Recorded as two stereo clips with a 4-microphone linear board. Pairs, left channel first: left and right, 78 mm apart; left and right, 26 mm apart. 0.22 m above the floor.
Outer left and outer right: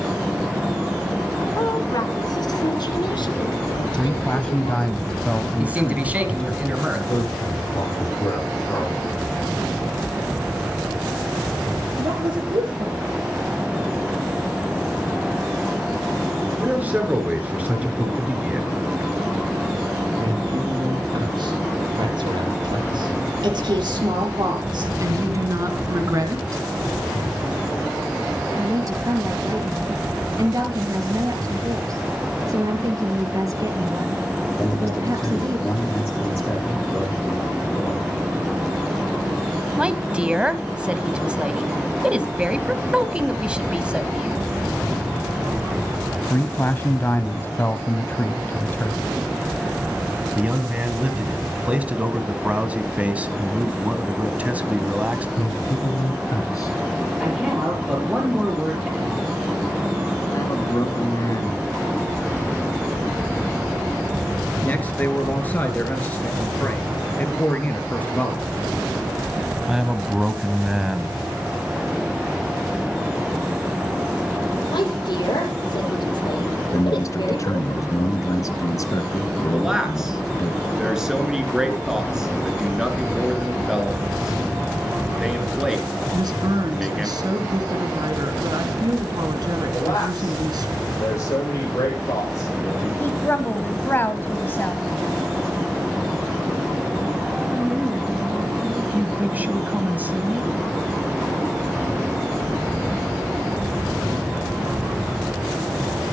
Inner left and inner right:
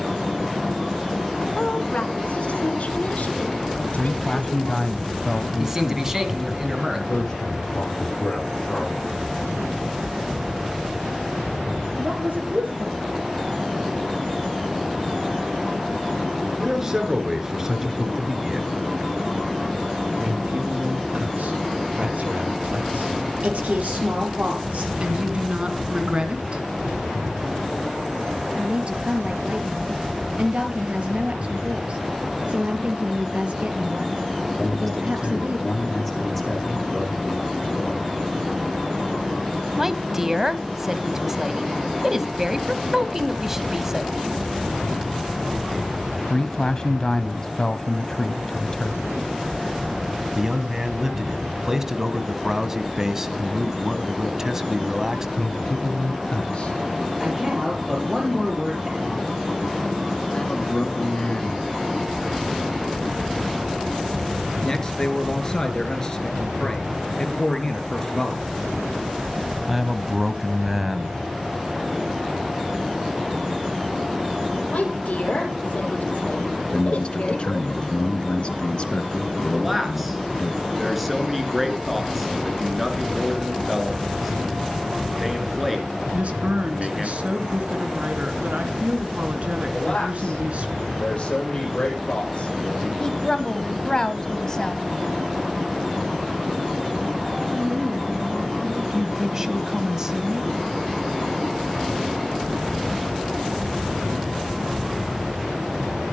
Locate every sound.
1.5 s a woman speaking: 45° left (ahead or behind), 1.7 m; by 5.0 s 75° left (ahead or behind), 3.5 m
4.0 s a man speaking: 10° left (ahead or behind), 1.1 m
5.6 s a man speaking: 20° right (ahead or behind), 2 m
7.1 s a man speaking: 30° left (ahead or behind), 8 m
12.0 s a woman speaking: 75° right (ahead or behind), 4 m
16.6 s a man speaking: 20° right (ahead or behind), 4 m
20.2 s a man speaking: 70° right (ahead or behind), 5.5 m
23.4 s a woman speaking: 70° right (ahead or behind), 5 m
25.0 s a woman speaking: 45° right (ahead or behind), 2.5 m
28.6 s a woman speaking: 50° right (ahead or behind), 3.5 m
34.6 s a man speaking: 20° left (ahead or behind), 6.5 m
39.8 s a woman speaking: 15° right (ahead or behind), 1.0 m
46.3 s a man speaking: 25° left (ahead or behind), 1.1 m
50.4 s a man speaking: 20° right (ahead or behind), 1.5 m
55.4 s a man speaking: 50° left (ahead or behind), 1.8 m
57.2 s a man speaking: 25° right (ahead or behind), 5 m
60.3 s a man speaking: 45° left (ahead or behind), 3.5 m
64.6 s a man speaking: 20° left (ahead or behind), 3 m
69.7 s a man speaking: 5° right (ahead or behind), 1.0 m
74.7 s a woman speaking: 65° left (ahead or behind), 6.5 m
76.7 s a man speaking: 45° left (ahead or behind), 2.5 m
79.5 s a man speaking: 5° right (ahead or behind), 3.5 m
86.1 s a woman speaking: 60° right (ahead or behind), 3 m
89.7 s a man speaking: 40° left (ahead or behind), 8 m
93.0 s a woman speaking: 25° left (ahead or behind), 1.6 m
97.5 s a woman speaking: centre (ahead or behind), 3 m
98.9 s a woman speaking: 20° right (ahead or behind), 1.4 m